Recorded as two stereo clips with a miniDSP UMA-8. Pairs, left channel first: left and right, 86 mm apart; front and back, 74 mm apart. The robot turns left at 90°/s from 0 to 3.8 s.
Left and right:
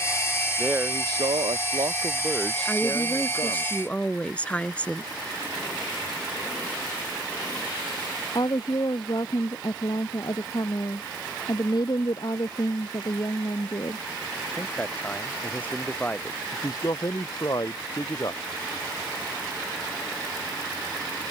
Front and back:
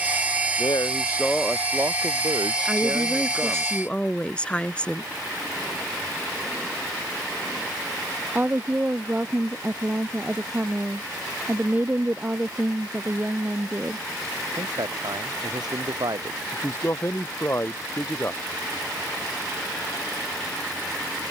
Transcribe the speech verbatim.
There he saw a flock of birds. I will be very close to you always, Hyacinth. All the heroes welcomed Atalanta as a comrade, and the maiden did all the things that the young men did. Since that time, it has been divided. If you've got any pride, dig it up.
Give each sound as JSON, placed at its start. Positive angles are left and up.
{"t": 0.6, "sound": "a man speaking", "azimuth_deg": -5}
{"t": 2.6, "sound": "a woman speaking", "azimuth_deg": 150}
{"t": 8.3, "sound": "a woman speaking", "azimuth_deg": 115}
{"t": 14.6, "sound": "a man speaking", "azimuth_deg": 160}
{"t": 16.5, "sound": "a man speaking", "azimuth_deg": 50}